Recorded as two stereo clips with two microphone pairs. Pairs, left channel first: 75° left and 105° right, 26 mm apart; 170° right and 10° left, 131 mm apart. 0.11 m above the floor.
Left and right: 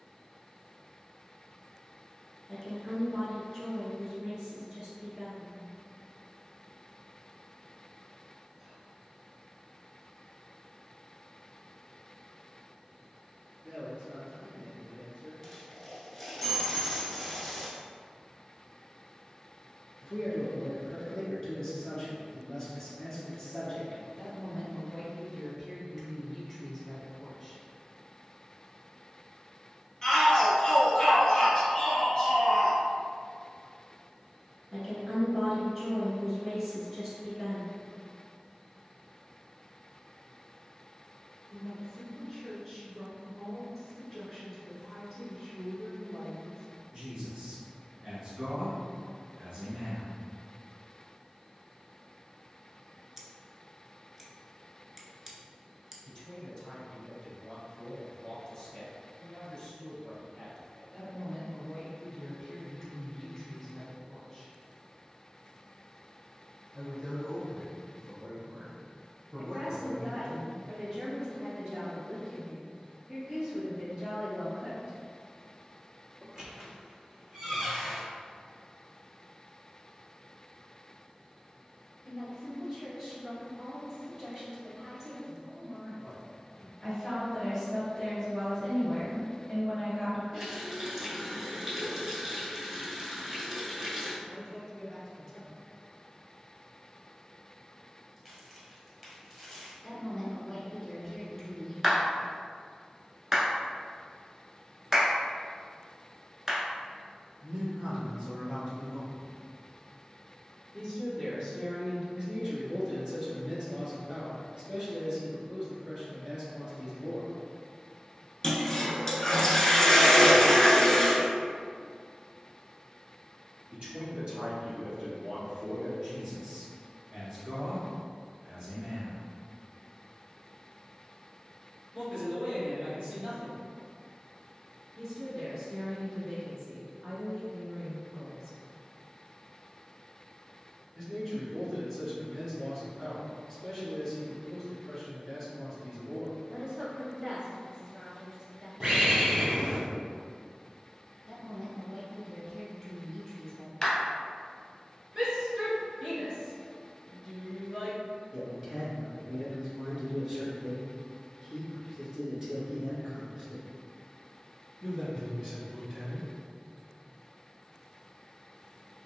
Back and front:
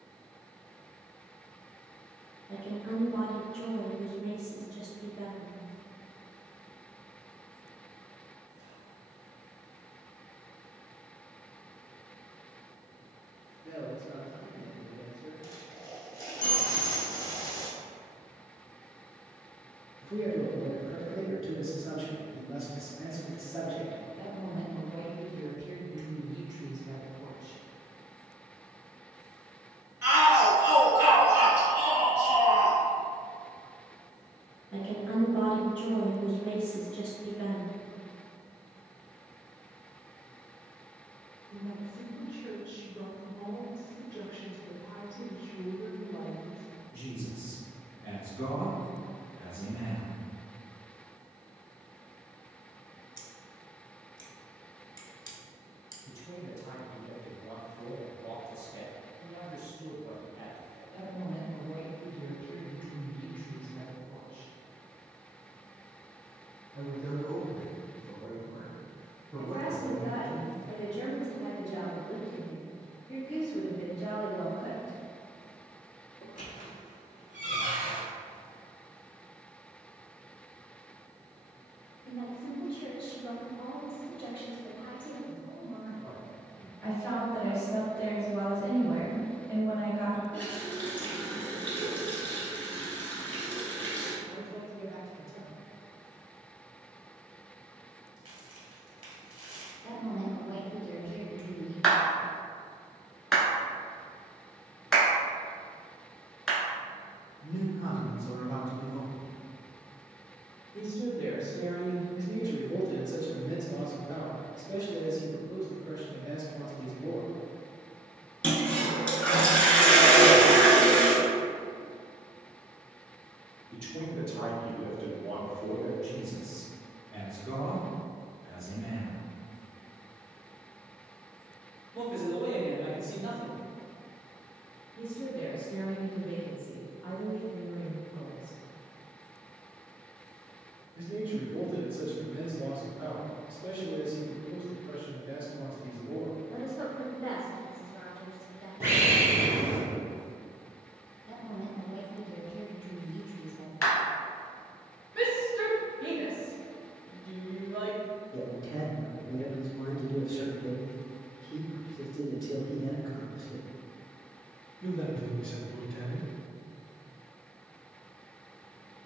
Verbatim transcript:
Like an unwanted joy whose race has just begun. No, it's not time yet, good dancer. If we are to avoid a perfectly gratuitous assumption, we must dispense with the subject. At that moment, a white figure appeared between the yew trees by the porch. Ow! Ow! Ow! Ouch! Oh! Oh! Like an unbodied joy whose race has just begun. We have a simple church brought from all into subjection to the piety of the creator of the light. Jesus, as God, as a man. Between the time he entered Rockville and walked a step, he understood what had happened. At that moment, a white figure appeared between the yew trees by the porch. I would not go there if it weren't for... for if Raskin had died, or the Germans had had the job of lifting him, your goose would have been jolly well cooked. We have a simple church brought them all into subjection to the piety of... It's all my fault. I thought that I slept there as well as anywhere, and when I got... I was about to get back to the tent. At that moment, a white figure appeared between the yew... New covenants are about to be opened. He stood there, staring, his knees revolted at such an immense loss of power, especially as he proposed the question of vast quantities of ore. Between the time he lifted one foot and... Jesus, as God, as a man. Smoke is in the way again. I can see nothing. He stood there, staring into vacancy, idly fingering the pillows. His knees revolted at such an immense loss of power, especially as he proposed the crushing of vast quantities of ore. Let us hope for the best, Missus Rogers. That... At that moment, a white figure appeared between the yew trees by the... Mister Venus! Do you like... Yet when Ted, on made up his mind to do a certain thing, he persisted until he had accomplished it. Will that do, Mister Lieutenant?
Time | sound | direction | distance
2.5 | a woman speaking | 15° right | 1.3 m
8.5 | whispering | 165° left | 1.7 m
13.6 | a man speaking | 85° right | 1.4 m
15.4 | a dropped coin | 155° left | 0.6 m
20.0 | a man speaking | 100° left | 1.4 m
24.2 | a woman speaking | 25° right | 1.2 m
30.0 | a shout | 65° left | 1.2 m
34.7 | a woman speaking | 115° right | 1.3 m
41.5 | a woman speaking | 165° right | 1.4 m
46.9 | a man speaking | 130° right | 1.1 m
53.2 | scissors | 175° right | 0.5 m
56.0 | a man speaking | 145° left | 1.3 m
60.9 | a woman speaking | 130° left | 1.1 m
66.7 | a man speaking | 115° left | 1.2 m
69.4 | a woman speaking | 150° right | 1.8 m
76.2 | a squeak | 170° right | 0.7 m
82.0 | a woman speaking | 160° right | 1.7 m
85.3 | a man speaking | 65° right | 1.1 m
86.8 | a woman speaking | 145° left | 1.4 m
90.3 | a running tap | 130° right | 0.8 m
94.2 | a man speaking | straight behind | 1.2 m
98.2 | a crack | 25° right | 1.4 m
99.8 | a woman speaking | 145° left | 1.1 m
101.8 | a clap | 90° right | 0.9 m
107.4 | a man speaking | 165° right | 1.8 m
110.7 | a woman speaking | 125° right | 1.8 m
112.2 | a man speaking | 135° right | 1.3 m
118.4 | a toilet flushing | 125° left | 0.6 m
123.7 | a man speaking | 95° right | 1.5 m
126.0 | a man speaking | 85° right | 1.5 m
131.9 | a man speaking | 140° right | 2.0 m
135.0 | a woman speaking | 120° right | 1.1 m
140.9 | a man speaking | 40° right | 1.5 m
146.5 | a woman speaking | 145° right | 1.4 m
148.8 | a bird | 65° right | 1.5 m
151.3 | a woman speaking | 65° right | 1.1 m
153.8 | a clap | 130° left | 1.5 m
155.2 | a shout | 110° right | 1.1 m
158.3 | a man speaking | 150° right | 1.3 m
164.8 | a man speaking | 95° right | 1.3 m